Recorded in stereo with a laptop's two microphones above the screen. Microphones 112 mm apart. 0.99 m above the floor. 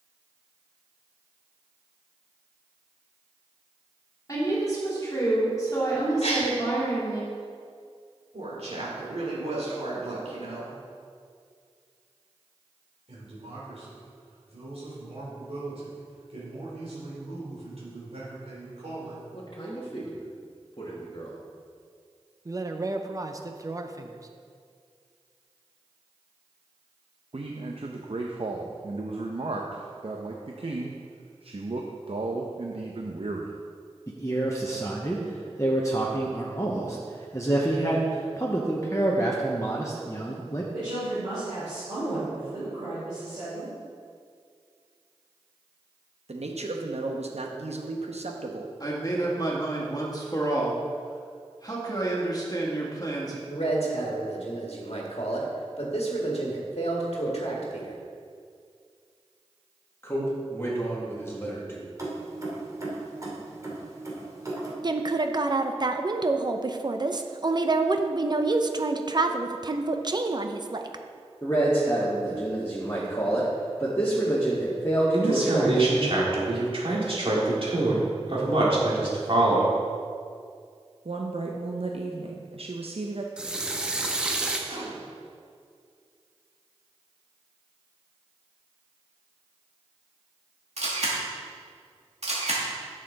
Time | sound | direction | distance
4.3 | a woman speaking | 35° left (ahead or behind) | 2.5 m
6.2 | a gasp | 65° left (ahead or behind) | 1.6 m
8.3 | a woman speaking | 75° right (ahead or behind) | 3 m
13.1 | a man speaking | 65° right (ahead or behind) | 3 m
19.3 | a man speaking | 45° left (ahead or behind) | 1.3 m
22.4 | a man speaking | 30° right (ahead or behind) | 0.6 m
27.3 | a man speaking | 60° right (ahead or behind) | 0.6 m
34.1 | a man speaking | 30° left (ahead or behind) | 0.9 m
40.7 | a woman speaking | 40° right (ahead or behind) | 3 m
46.3 | a man speaking | 70° right (ahead or behind) | 1.0 m
48.8 | a man speaking | 35° left (ahead or behind) | 1.9 m
53.5 | a man speaking | 70° left (ahead or behind) | 1.7 m
60.0 | a man speaking | 25° left (ahead or behind) | 1.9 m
62.0 | keys jangling | 30° right (ahead or behind) | 2.5 m
64.8 | a woman speaking | 40° right (ahead or behind) | 0.5 m
71.4 | a man speaking | 20° left (ahead or behind) | 1.8 m
75.1 | a man speaking | 55° right (ahead or behind) | 1.9 m
81.0 | a woman speaking | 60° right (ahead or behind) | 0.6 m
83.4 | a running tap | 10° right (ahead or behind) | 0.7 m
84.7 | a gunshot | 70° right (ahead or behind) | 2.5 m
90.8 | a camera shutter | 70° right (ahead or behind) | 2 m